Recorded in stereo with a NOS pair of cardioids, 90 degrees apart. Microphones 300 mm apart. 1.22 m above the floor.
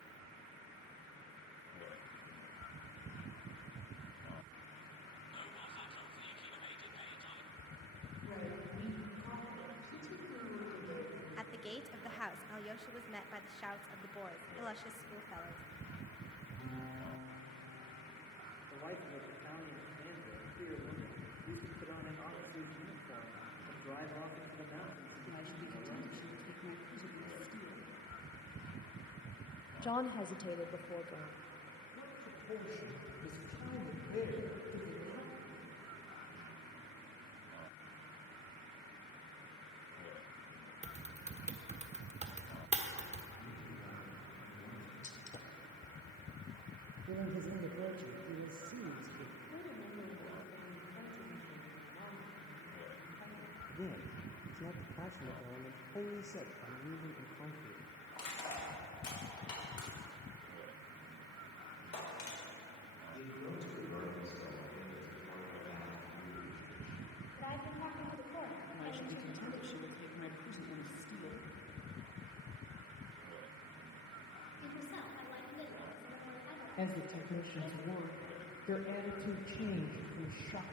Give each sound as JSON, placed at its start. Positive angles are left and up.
{"t": 5.3, "sound": "whispering", "azimuth_deg": 20, "distance_m": 0.8}
{"t": 8.2, "sound": "a woman speaking", "azimuth_deg": 60, "distance_m": 4.5}
{"t": 9.8, "sound": "a woman speaking", "azimuth_deg": 60, "distance_m": 3.5}
{"t": 11.4, "sound": "a woman speaking", "azimuth_deg": 0, "distance_m": 0.5}
{"t": 16.6, "sound": "a guitar", "azimuth_deg": 30, "distance_m": 3.5}
{"t": 18.7, "sound": "a man speaking", "azimuth_deg": 5, "distance_m": 1.7}
{"t": 25.3, "sound": "a woman speaking", "azimuth_deg": 30, "distance_m": 1.5}
{"t": 29.8, "sound": "a woman speaking", "azimuth_deg": 15, "distance_m": 0.6}
{"t": 31.9, "sound": "a man speaking", "azimuth_deg": 55, "distance_m": 2.0}
{"t": 40.8, "sound": "typing on a keyboard", "azimuth_deg": -20, "distance_m": 1.4}
{"t": 43.4, "sound": "a man speaking", "azimuth_deg": 55, "distance_m": 3.5}
{"t": 45.0, "sound": "a gunshot", "azimuth_deg": 25, "distance_m": 1.1}
{"t": 47.1, "sound": "a man speaking", "azimuth_deg": -55, "distance_m": 0.8}
{"t": 49.4, "sound": "a woman speaking", "azimuth_deg": 35, "distance_m": 2.5}
{"t": 53.7, "sound": "a man speaking", "azimuth_deg": 10, "distance_m": 0.6}
{"t": 58.1, "sound": "crushing", "azimuth_deg": 65, "distance_m": 4.5}
{"t": 63.1, "sound": "a man speaking", "azimuth_deg": 65, "distance_m": 5.5}
{"t": 67.4, "sound": "a woman speaking", "azimuth_deg": 25, "distance_m": 2.5}
{"t": 68.7, "sound": "a woman speaking", "azimuth_deg": 45, "distance_m": 1.5}
{"t": 74.6, "sound": "a woman speaking", "azimuth_deg": 60, "distance_m": 2.5}
{"t": 76.8, "sound": "a woman speaking", "azimuth_deg": 30, "distance_m": 1.1}